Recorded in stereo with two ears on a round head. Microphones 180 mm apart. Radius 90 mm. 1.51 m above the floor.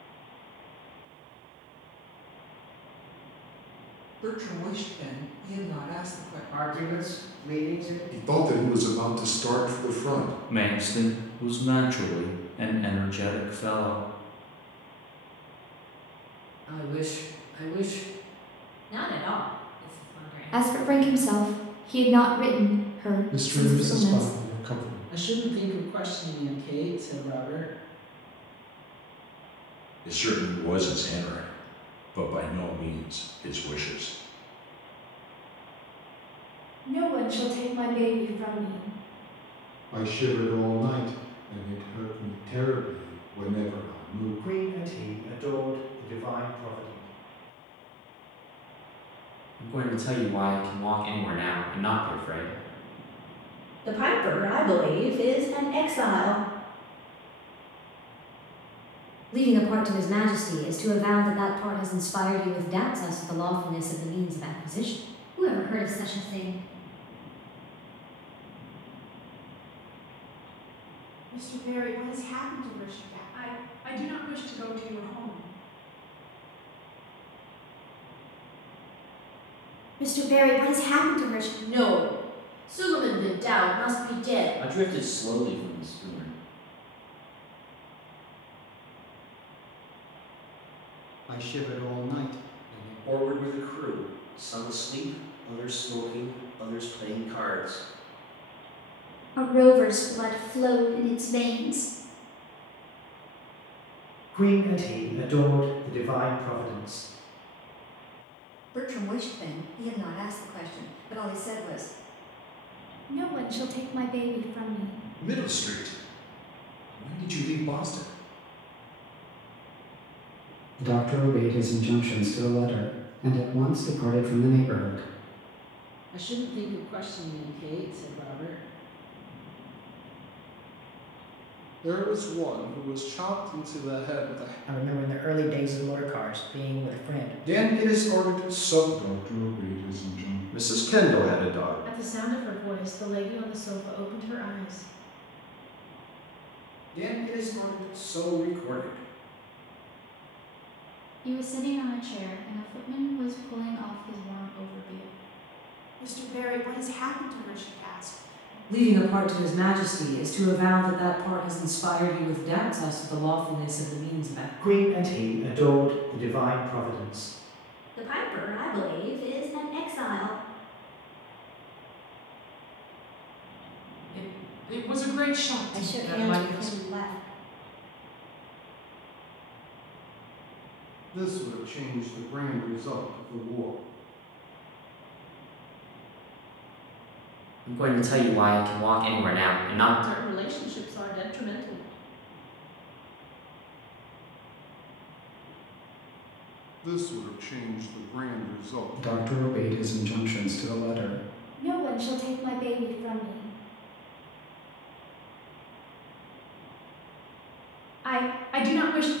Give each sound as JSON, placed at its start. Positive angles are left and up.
{"t": 4.2, "sound": "a woman speaking", "side_deg": -85, "distance_m": 1.0}
{"t": 6.5, "sound": "a man speaking", "side_deg": -45, "distance_m": 1.4}
{"t": 8.1, "sound": "a man speaking", "side_deg": -40, "distance_m": 0.9}
{"t": 10.5, "sound": "a man speaking", "side_deg": 35, "distance_m": 0.7}
{"t": 16.7, "sound": "a man speaking", "side_deg": -85, "distance_m": 1.4}
{"t": 18.9, "sound": "a woman speaking", "side_deg": 25, "distance_m": 1.1}
{"t": 20.5, "sound": "a woman speaking", "side_deg": -5, "distance_m": 0.8}
{"t": 23.3, "sound": "a man speaking", "side_deg": -25, "distance_m": 0.7}
{"t": 25.1, "sound": "a woman speaking", "side_deg": -55, "distance_m": 1.3}
{"t": 30.1, "sound": "a man speaking", "side_deg": 50, "distance_m": 0.9}
{"t": 36.9, "sound": "a woman speaking", "side_deg": -55, "distance_m": 1.0}
{"t": 39.9, "sound": "a man speaking", "side_deg": -45, "distance_m": 2.0}
{"t": 44.4, "sound": "a man speaking", "side_deg": 5, "distance_m": 1.9}
{"t": 49.6, "sound": "a man speaking", "side_deg": 30, "distance_m": 1.1}
{"t": 53.9, "sound": "a woman speaking", "side_deg": -30, "distance_m": 1.9}
{"t": 59.3, "sound": "a woman speaking", "side_deg": 5, "distance_m": 1.0}
{"t": 65.4, "sound": "a woman speaking", "side_deg": -45, "distance_m": 1.5}
{"t": 71.3, "sound": "a woman speaking", "side_deg": -60, "distance_m": 0.8}
{"t": 73.3, "sound": "a woman speaking", "side_deg": 5, "distance_m": 1.7}
{"t": 80.0, "sound": "a woman speaking", "side_deg": 50, "distance_m": 0.7}
{"t": 81.6, "sound": "a woman speaking", "side_deg": -15, "distance_m": 2.0}
{"t": 84.6, "sound": "a man speaking", "side_deg": -80, "distance_m": 1.2}
{"t": 91.3, "sound": "a man speaking", "side_deg": 70, "distance_m": 0.7}
{"t": 93.0, "sound": "a man speaking", "side_deg": -75, "distance_m": 1.9}
{"t": 99.4, "sound": "a woman speaking", "side_deg": 55, "distance_m": 0.6}
{"t": 104.3, "sound": "a man speaking", "side_deg": 55, "distance_m": 1.1}
{"t": 108.7, "sound": "a woman speaking", "side_deg": 20, "distance_m": 1.0}
{"t": 113.1, "sound": "a woman speaking", "side_deg": -50, "distance_m": 0.6}
{"t": 115.2, "sound": "a man speaking", "side_deg": 40, "distance_m": 0.9}
{"t": 120.8, "sound": "a man speaking", "side_deg": -35, "distance_m": 1.6}
{"t": 126.1, "sound": "a woman speaking", "side_deg": -50, "distance_m": 1.0}
{"t": 131.8, "sound": "a man speaking", "side_deg": -20, "distance_m": 0.6}
{"t": 134.7, "sound": "a man speaking", "side_deg": -40, "distance_m": 0.6}
{"t": 137.4, "sound": "a man speaking", "side_deg": -60, "distance_m": 0.8}
{"t": 138.9, "sound": "a man speaking", "side_deg": 35, "distance_m": 0.7}
{"t": 140.5, "sound": "a man speaking", "side_deg": 70, "distance_m": 0.9}
{"t": 141.8, "sound": "a woman speaking", "side_deg": 55, "distance_m": 1.2}
{"t": 146.9, "sound": "a man speaking", "side_deg": 60, "distance_m": 0.7}
{"t": 151.2, "sound": "a woman speaking", "side_deg": 65, "distance_m": 1.0}
{"t": 156.0, "sound": "a woman speaking", "side_deg": 70, "distance_m": 0.7}
{"t": 158.7, "sound": "a woman speaking", "side_deg": -75, "distance_m": 1.3}
{"t": 164.6, "sound": "a man speaking", "side_deg": -65, "distance_m": 1.4}
{"t": 168.0, "sound": "a woman speaking", "side_deg": 70, "distance_m": 0.7}
{"t": 174.1, "sound": "a woman speaking", "side_deg": 80, "distance_m": 0.9}
{"t": 175.7, "sound": "a woman speaking", "side_deg": -25, "distance_m": 0.6}
{"t": 181.1, "sound": "a man speaking", "side_deg": -25, "distance_m": 1.2}
{"t": 187.7, "sound": "a man speaking", "side_deg": -65, "distance_m": 0.9}
{"t": 190.0, "sound": "a woman speaking", "side_deg": 75, "distance_m": 0.9}
{"t": 196.8, "sound": "a man speaking", "side_deg": 55, "distance_m": 0.5}
{"t": 199.0, "sound": "a man speaking", "side_deg": 40, "distance_m": 0.8}
{"t": 201.6, "sound": "a woman speaking", "side_deg": -35, "distance_m": 1.0}
{"t": 208.0, "sound": "a woman speaking", "side_deg": 5, "distance_m": 0.9}